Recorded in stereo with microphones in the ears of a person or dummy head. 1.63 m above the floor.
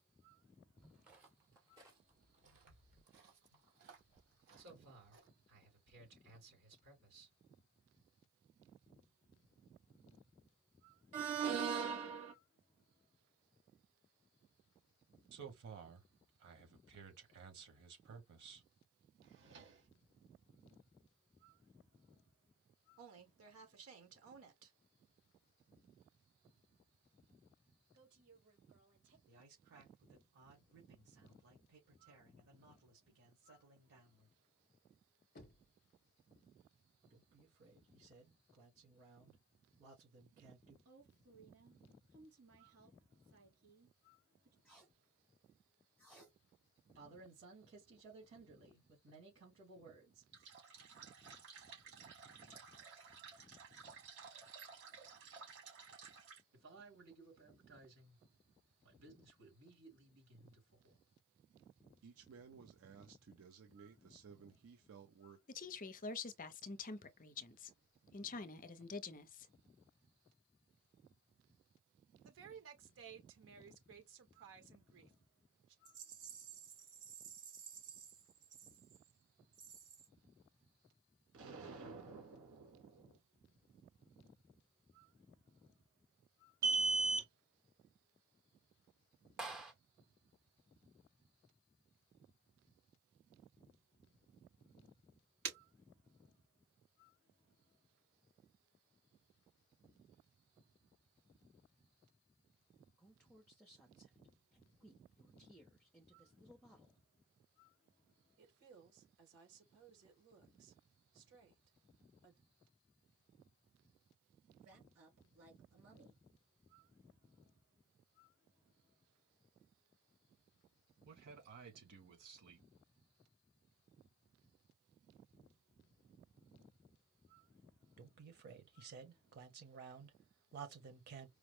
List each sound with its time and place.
0.8 s footsteps: centre (ahead or behind), 1.7 m; by 5.3 s 65° right (ahead or behind), 4 m
4.6 s a man speaking: 75° right (ahead or behind), 4 m
11.1 s an alarm: 40° right (ahead or behind), 1.1 m
15.3 s a man speaking: 60° right (ahead or behind), 1.2 m
19.2 s a drawer: 65° right (ahead or behind), 1.9 m
23.0 s a woman speaking: 80° right, 1.5 m
27.9 s a woman speaking: 80° right, 3 m
29.3 s a man speaking: 85° right, 2.5 m
35.4 s knocking: 35° left (ahead or behind), 0.7 m
37.1 s a man speaking: 65° right (ahead or behind), 2.0 m
40.9 s a woman speaking: 70° right (ahead or behind), 3 m
44.6 s tape being pulled: centre (ahead or behind), 1.2 m
47.0 s a man speaking: 80° right, 2.5 m
50.3 s a running tap: 75° right (ahead or behind), 3 m
56.5 s a man speaking: 75° right (ahead or behind), 4 m
62.0 s a man speaking: 75° right (ahead or behind), 0.7 m
65.5 s a woman speaking: 40° left (ahead or behind), 0.5 m
72.2 s a woman speaking: 70° right (ahead or behind), 1.1 m
75.8 s a rattle: 70° right (ahead or behind), 3 m
81.3 s an explosion: 75° right (ahead or behind), 2.5 m
86.6 s an alarm: 25° right (ahead or behind), 0.8 m
89.4 s a clap: 5° right (ahead or behind), 0.9 m
95.5 s breaking glass: 75° right (ahead or behind), 3.5 m
103.0 s a woman speaking: centre (ahead or behind), 0.7 m
108.4 s a woman speaking: 80° right, 2 m
114.6 s a woman speaking: 85° right, 3.5 m
121.0 s a man speaking: 55° right (ahead or behind), 1.4 m
128.0 s a man speaking: 55° right (ahead or behind), 1.0 m